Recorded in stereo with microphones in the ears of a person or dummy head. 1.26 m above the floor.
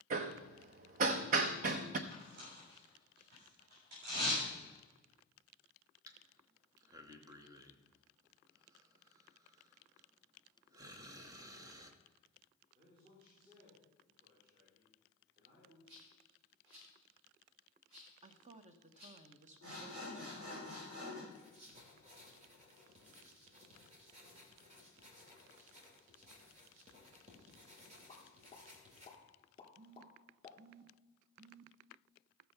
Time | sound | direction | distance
0.1 | hammering | 45° right (ahead or behind) | 0.6 m
2.1 | tearing paper | 55° right (ahead or behind) | 6.5 m
6.1 | breathing | 20° right (ahead or behind) | 1.0 m
12.8 | a man speaking | 40° right (ahead or behind) | 4 m
15.9 | a rattle | 65° right (ahead or behind) | 7 m
18.2 | a woman speaking | 40° right (ahead or behind) | 0.8 m
19.6 | sawing | 70° right (ahead or behind) | 5.5 m
21.3 | writing | 35° right (ahead or behind) | 2.5 m
28.1 | a pop | 30° left (ahead or behind) | 2 m
29.8 | a phone buzzing | 55° right (ahead or behind) | 0.9 m